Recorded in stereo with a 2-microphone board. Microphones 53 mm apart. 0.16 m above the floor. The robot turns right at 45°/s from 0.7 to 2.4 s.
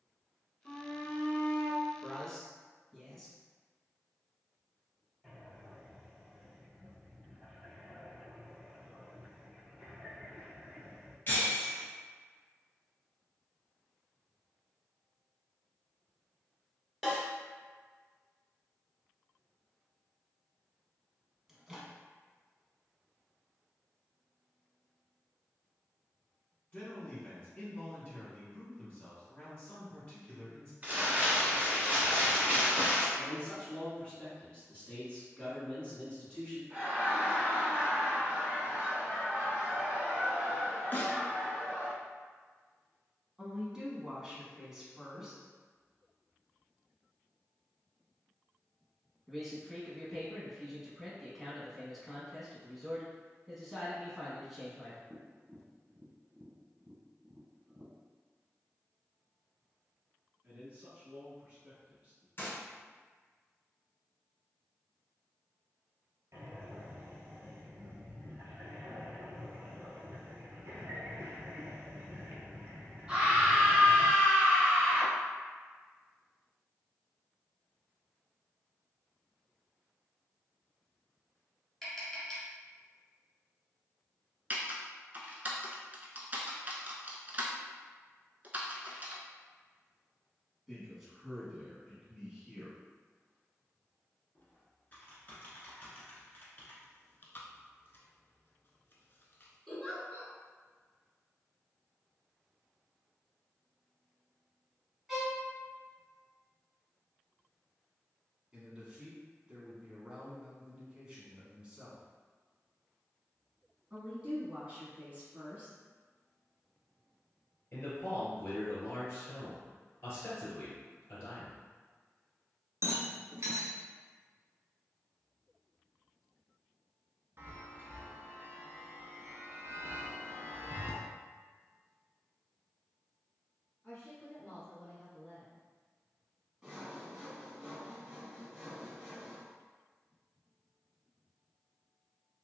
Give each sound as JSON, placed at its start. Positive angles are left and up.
{"t": 0.7, "sound": "a shout", "azimuth_deg": 55, "distance_m": 1.7}
{"t": 2.0, "sound": "a man speaking", "side_deg": 10, "distance_m": 1.0}
{"t": 5.2, "sound": "breathing", "side_deg": -10, "distance_m": 1.1}
{"t": 11.3, "sound": "breaking glass", "side_deg": 40, "distance_m": 1.1}
{"t": 17.0, "sound": "a snare drum", "side_deg": 0, "distance_m": 1.8}
{"t": 21.5, "sound": "a microwave", "side_deg": -10, "distance_m": 0.9}
{"t": 26.7, "sound": "a man speaking", "side_deg": 25, "distance_m": 1.5}
{"t": 30.8, "sound": "crumpling", "side_deg": -30, "distance_m": 1.5}
{"t": 33.1, "sound": "a man speaking", "side_deg": 20, "distance_m": 1.9}
{"t": 36.7, "sound": "laughter", "side_deg": -30, "distance_m": 1.6}
{"t": 40.9, "sound": "a snare drum", "side_deg": 35, "distance_m": 0.7}
{"t": 43.4, "sound": "a woman speaking", "side_deg": -10, "distance_m": 1.1}
{"t": 49.3, "sound": "a man speaking", "side_deg": 0, "distance_m": 1.0}
{"t": 55.1, "sound": "tapping", "side_deg": -15, "distance_m": 0.5}
{"t": 60.4, "sound": "a man speaking", "side_deg": -25, "distance_m": 1.3}
{"t": 62.4, "sound": "a gunshot", "side_deg": 40, "distance_m": 1.3}
{"t": 66.3, "sound": "breathing", "side_deg": -60, "distance_m": 1.0}
{"t": 73.1, "sound": "a scream", "side_deg": -20, "distance_m": 1.9}
{"t": 81.8, "sound": "tapping", "side_deg": 5, "distance_m": 1.6}
{"t": 84.5, "sound": "typing on a keyboard", "side_deg": -35, "distance_m": 0.6}
{"t": 90.7, "sound": "a man speaking", "side_deg": -5, "distance_m": 1.1}
{"t": 94.3, "sound": "typing on a keyboard", "side_deg": 35, "distance_m": 1.1}
{"t": 96.8, "sound": "chewing", "side_deg": 45, "distance_m": 0.5}
{"t": 99.7, "sound": "a giggle", "side_deg": 10, "distance_m": 1.6}
{"t": 105.1, "sound": "a violin", "side_deg": -5, "distance_m": 1.3}
{"t": 108.5, "sound": "a man speaking", "side_deg": -20, "distance_m": 1.1}
{"t": 113.9, "sound": "a woman speaking", "side_deg": -20, "distance_m": 1.8}
{"t": 117.7, "sound": "a man speaking", "side_deg": 35, "distance_m": 1.9}
{"t": 122.8, "sound": "a rattle", "side_deg": -60, "distance_m": 0.9}
{"t": 127.4, "sound": "a chime", "side_deg": -45, "distance_m": 0.7}
{"t": 133.8, "sound": "a woman speaking", "side_deg": 10, "distance_m": 1.4}
{"t": 136.6, "sound": "sawing", "side_deg": -10, "distance_m": 1.2}